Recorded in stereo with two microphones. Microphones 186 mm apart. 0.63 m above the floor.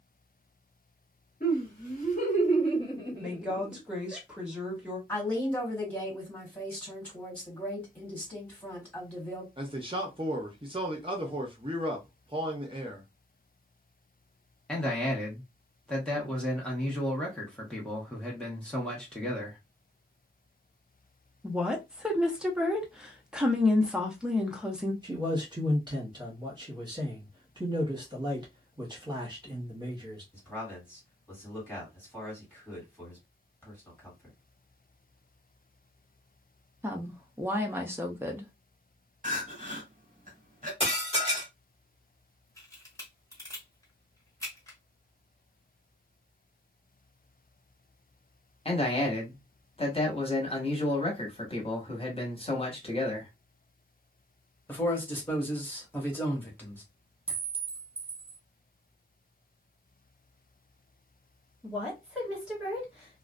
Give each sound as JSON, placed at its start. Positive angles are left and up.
{"t": 1.4, "sound": "laughter", "side_deg": 45, "distance_m": 1.5}
{"t": 3.2, "sound": "a woman speaking", "side_deg": -5, "distance_m": 1.5}
{"t": 5.1, "sound": "a woman speaking", "side_deg": 10, "distance_m": 1.6}
{"t": 9.6, "sound": "a man speaking", "side_deg": -25, "distance_m": 0.6}
{"t": 14.7, "sound": "a man speaking", "side_deg": 5, "distance_m": 0.9}
{"t": 21.4, "sound": "a woman speaking", "side_deg": -5, "distance_m": 0.5}
{"t": 25.0, "sound": "a man speaking", "side_deg": -20, "distance_m": 1.1}
{"t": 30.3, "sound": "a man speaking", "side_deg": 10, "distance_m": 1.7}
{"t": 36.8, "sound": "a woman speaking", "side_deg": -10, "distance_m": 0.5}
{"t": 39.2, "sound": "crying", "side_deg": -45, "distance_m": 1.2}
{"t": 40.8, "sound": "dishes clattering", "side_deg": 30, "distance_m": 1.0}
{"t": 42.6, "sound": "a camera shutter", "side_deg": 15, "distance_m": 1.1}
{"t": 48.6, "sound": "a man speaking", "side_deg": 30, "distance_m": 1.0}
{"t": 54.7, "sound": "a man speaking", "side_deg": 10, "distance_m": 0.9}
{"t": 57.3, "sound": "a clink", "side_deg": -25, "distance_m": 0.5}
{"t": 61.6, "sound": "a woman speaking", "side_deg": -5, "distance_m": 1.5}